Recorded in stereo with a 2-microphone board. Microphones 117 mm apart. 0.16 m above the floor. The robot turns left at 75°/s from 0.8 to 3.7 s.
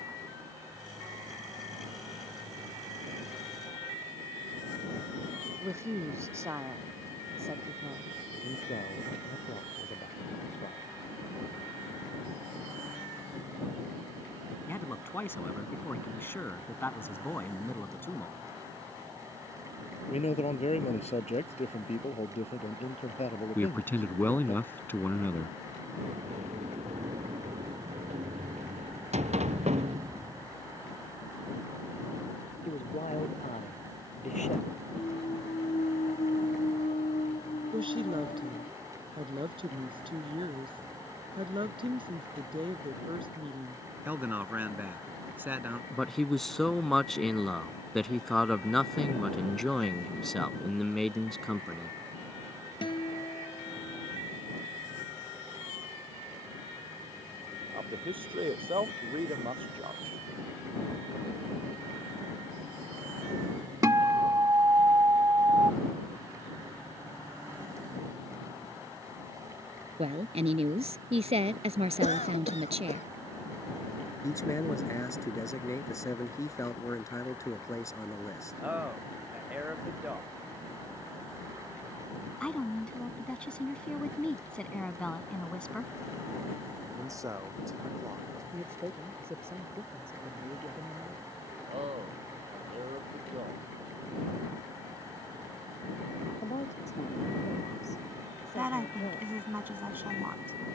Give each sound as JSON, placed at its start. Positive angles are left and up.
{"t": 5.6, "sound": "a woman speaking", "side_deg": -25}
{"t": 8.3, "sound": "a man speaking", "side_deg": 85}
{"t": 14.7, "sound": "a man speaking", "side_deg": 20}
{"t": 20.1, "sound": "a man speaking", "side_deg": 65}
{"t": 23.6, "sound": "a man speaking", "side_deg": 20}
{"t": 26.0, "sound": "a sliding door", "side_deg": -70}
{"t": 32.6, "sound": "a man speaking", "side_deg": 85}
{"t": 34.9, "sound": "a clunk", "side_deg": 85}
{"t": 37.7, "sound": "a woman speaking", "side_deg": -45}
{"t": 44.0, "sound": "a man speaking", "side_deg": -15}
{"t": 45.9, "sound": "a man speaking", "side_deg": 5}
{"t": 52.8, "sound": "a guitar", "side_deg": 45}
{"t": 57.7, "sound": "a man speaking", "side_deg": -50}
{"t": 63.8, "sound": "a guitar", "side_deg": -25}
{"t": 70.0, "sound": "a woman speaking", "side_deg": -60}
{"t": 72.0, "sound": "a cough", "side_deg": 75}
{"t": 74.2, "sound": "a man speaking", "side_deg": 25}
{"t": 78.6, "sound": "a man speaking", "side_deg": -15}
{"t": 82.4, "sound": "a woman speaking", "side_deg": 10}
{"t": 86.8, "sound": "a man speaking", "side_deg": -30}
{"t": 88.5, "sound": "a man speaking", "side_deg": -20}
{"t": 91.7, "sound": "a man speaking", "side_deg": -60}
{"t": 96.4, "sound": "a woman speaking", "side_deg": 75}
{"t": 98.5, "sound": "a woman speaking", "side_deg": -15}